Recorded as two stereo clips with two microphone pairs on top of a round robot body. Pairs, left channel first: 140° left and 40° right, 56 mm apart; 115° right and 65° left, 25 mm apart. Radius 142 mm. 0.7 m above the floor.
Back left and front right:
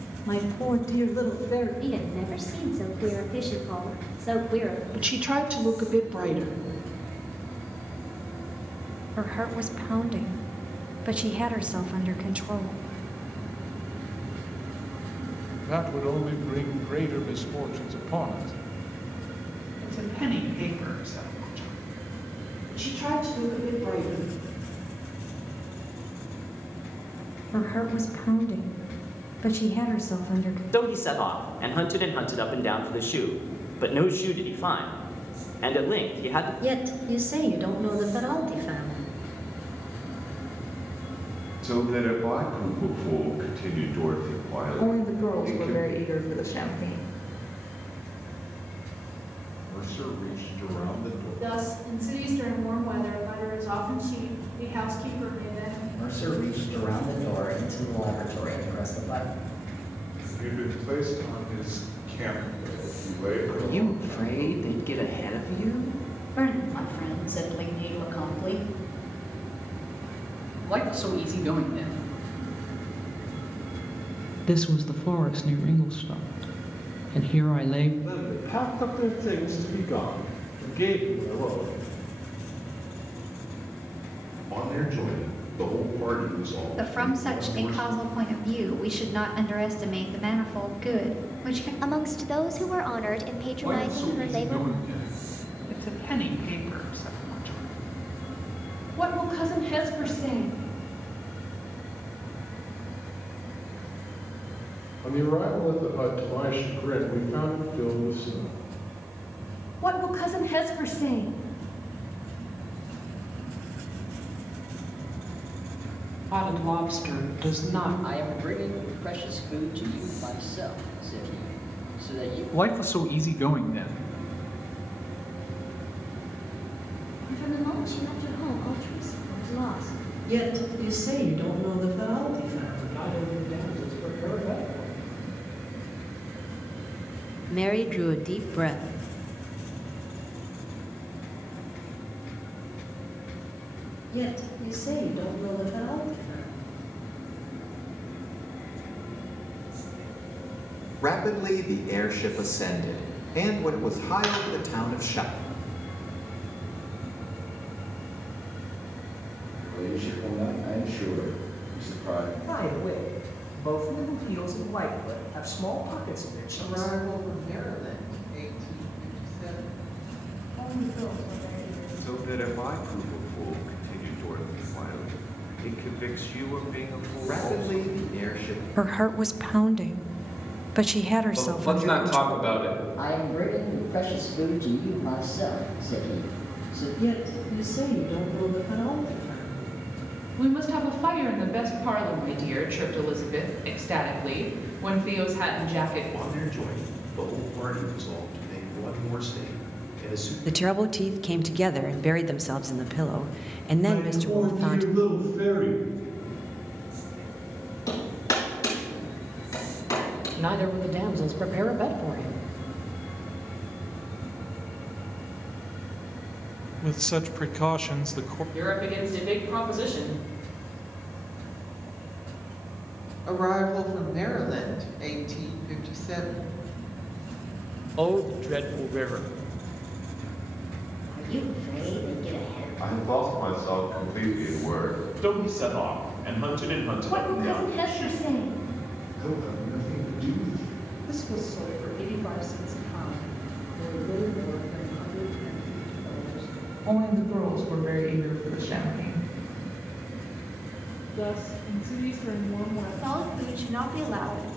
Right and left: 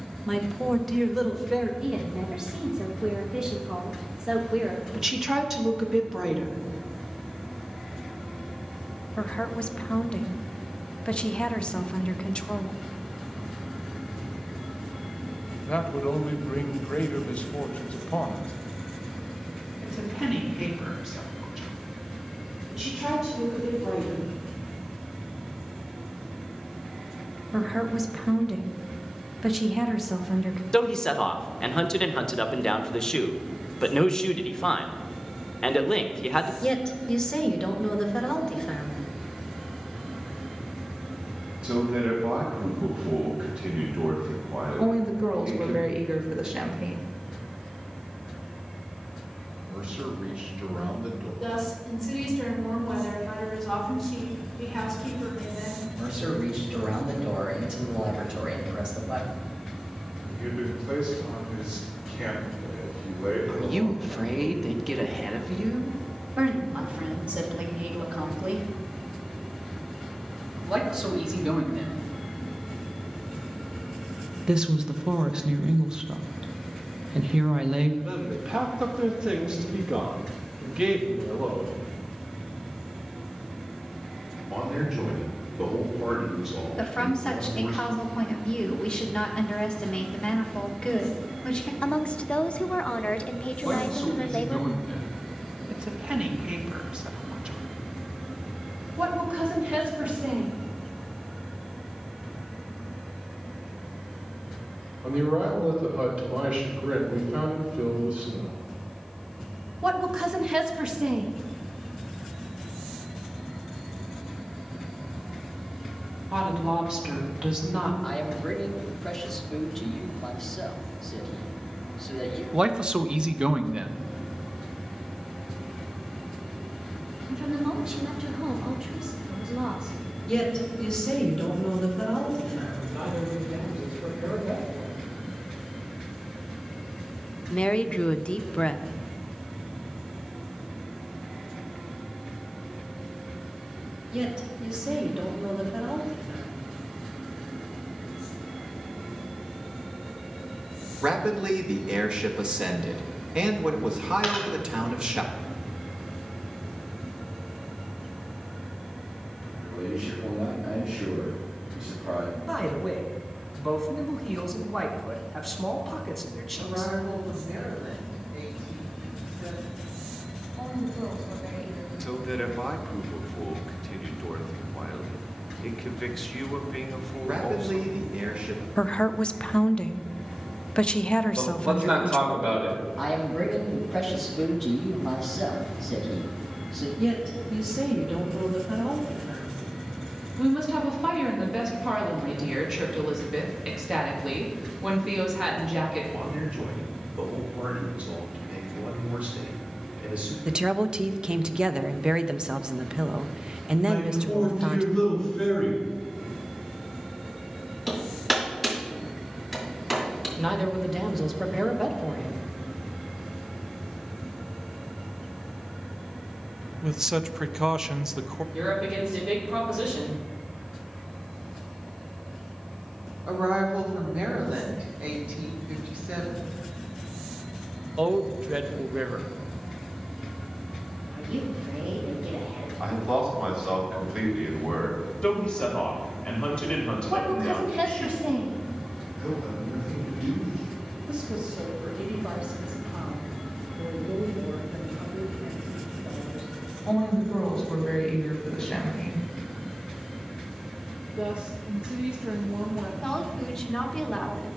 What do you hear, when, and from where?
0.2 s a man speaking: 155° left, 1.2 m
1.8 s a woman speaking: 20° left, 0.9 m
4.9 s a woman speaking: straight ahead, 1.3 m
9.2 s a woman speaking: 80° right, 0.6 m
15.7 s a man speaking: 110° right, 0.7 m
19.8 s a woman speaking: straight ahead, 1.8 m
22.7 s a woman speaking: 5° right, 2.5 m
27.5 s a woman speaking: 145° left, 0.6 m
30.7 s a man speaking: 170° right, 0.8 m
36.6 s a woman speaking: 55° right, 1.2 m
41.6 s a man speaking: 30° left, 1.1 m
44.8 s a woman speaking: 115° left, 1.3 m
49.7 s a man speaking: 110° left, 2.0 m
51.4 s a woman speaking: 30° right, 2.5 m
56.0 s a man speaking: 105° left, 1.8 m
60.3 s a man speaking: 10° left, 3.5 m
63.5 s a woman speaking: 150° left, 1.0 m
66.4 s a woman speaking: 80° left, 1.4 m
70.7 s a man speaking: 10° left, 1.7 m
74.5 s a woman speaking: 45° left, 0.7 m
78.0 s a man speaking: 110° left, 1.2 m
84.5 s a man speaking: 10° right, 1.8 m
86.8 s a woman speaking: 70° right, 0.9 m
91.8 s a woman speaking: 110° right, 0.6 m
93.6 s a man speaking: 50° right, 3 m
95.7 s a woman speaking: 80° left, 1.2 m
99.0 s a woman speaking: 55° left, 2.5 m
105.0 s a man speaking: 90° left, 3 m
109.8 s a woman speaking: 100° left, 1.0 m
116.3 s a woman speaking: 15° left, 1.8 m
118.0 s a man speaking: 35° right, 1.4 m
122.5 s a man speaking: 95° left, 0.6 m
127.3 s a woman speaking: 125° left, 0.8 m
130.3 s a woman speaking: 45° right, 3 m
132.9 s a man speaking: 55° left, 3 m
137.5 s a woman speaking: 125° right, 0.6 m
144.1 s a woman speaking: 120° left, 1.8 m
151.0 s a man speaking: 110° left, 1.2 m
154.2 s a dropped coin: 80° right, 0.7 m
159.6 s a man speaking: 10° left, 1.8 m
162.4 s a man speaking: 160° left, 1.8 m
166.6 s a woman speaking: 50° left, 3.5 m
170.6 s a woman speaking: 140° left, 2.5 m
172.0 s a man speaking: 175° left, 1.0 m
177.2 s a man speaking: 80° left, 0.9 m
178.8 s a woman speaking: 90° right, 0.5 m
181.4 s a man speaking: 50° left, 2 m
183.0 s a man speaking: 165° left, 1.5 m
187.0 s a woman speaking: 130° left, 1.4 m
190.4 s a woman speaking: 5° right, 1.6 m
196.1 s a man speaking: 40° left, 2.5 m
200.4 s a woman speaking: 25° left, 0.6 m
203.8 s a man speaking: 45° right, 3.5 m
207.9 s hammering: 150° left, 2 m
210.4 s a man speaking: 15° right, 1.1 m
216.8 s a man speaking: 25° left, 0.5 m
218.5 s a woman speaking: 10° left, 2.5 m
223.3 s a woman speaking: 45° left, 1.6 m
228.0 s a man speaking: 25° left, 0.7 m
231.1 s a woman speaking: 45° left, 1.5 m
232.8 s a man speaking: 115° left, 3 m
235.2 s a man speaking: 55° right, 1.6 m
237.1 s a woman speaking: 80° left, 3.5 m
239.2 s a man speaking: 10° left, 3 m
241.1 s a woman speaking: 40° left, 1.4 m
246.8 s a woman speaking: 35° right, 3 m
251.2 s a woman speaking: 90° left, 1.0 m
253.0 s a woman speaking: 45° right, 1.4 m